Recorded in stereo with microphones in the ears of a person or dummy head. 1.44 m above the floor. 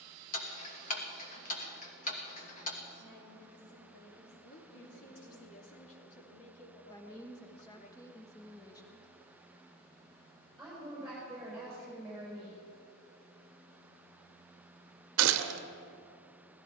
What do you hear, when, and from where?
0.3 s ticking: 45° left (ahead or behind), 1.4 m
3.0 s a woman speaking: 75° left (ahead or behind), 5 m
4.4 s a woman speaking: 40° left (ahead or behind), 2.5 m
6.9 s a woman speaking: 20° left (ahead or behind), 1.4 m
10.6 s a woman speaking: 5° right (ahead or behind), 5 m
15.2 s a gunshot: 75° right (ahead or behind), 0.8 m